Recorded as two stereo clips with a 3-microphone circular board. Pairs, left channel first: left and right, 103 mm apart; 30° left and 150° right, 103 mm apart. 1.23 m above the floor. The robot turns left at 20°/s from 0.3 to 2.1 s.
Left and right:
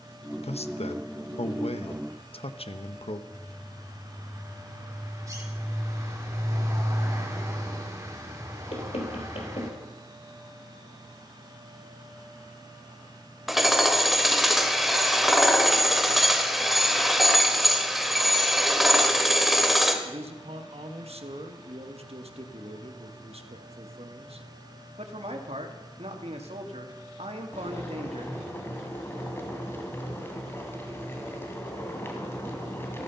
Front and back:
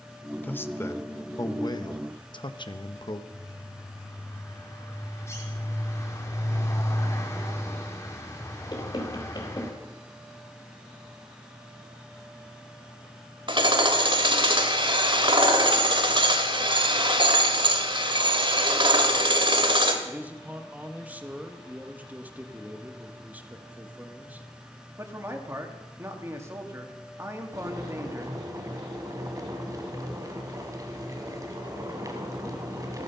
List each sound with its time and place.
0.4 s a man speaking: 105° left, 1.0 m; by 3.2 s 70° left, 1.0 m
3.3 s a bird: 30° right, 2.5 m
8.7 s knocking: 75° left, 3.5 m
13.5 s hammering: 175° right, 1.8 m
20.1 s a man speaking: 75° right, 1.5 m
25.0 s a man speaking: 85° right, 2 m
27.5 s boiling: 155° left, 2.5 m